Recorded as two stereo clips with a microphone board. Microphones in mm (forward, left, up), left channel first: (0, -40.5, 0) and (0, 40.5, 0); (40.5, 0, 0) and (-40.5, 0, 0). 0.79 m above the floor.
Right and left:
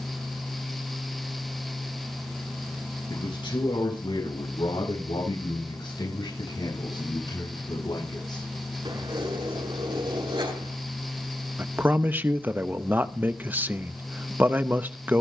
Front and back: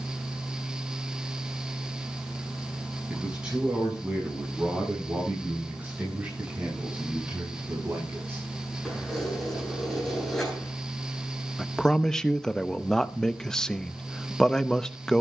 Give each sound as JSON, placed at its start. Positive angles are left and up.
{"t": 3.1, "sound": "a man speaking", "azimuth_deg": -100, "distance_m": 8.5}
{"t": 8.8, "sound": "keys jangling", "azimuth_deg": 85, "distance_m": 7.5}
{"t": 11.6, "sound": "a man speaking", "azimuth_deg": 70, "distance_m": 0.7}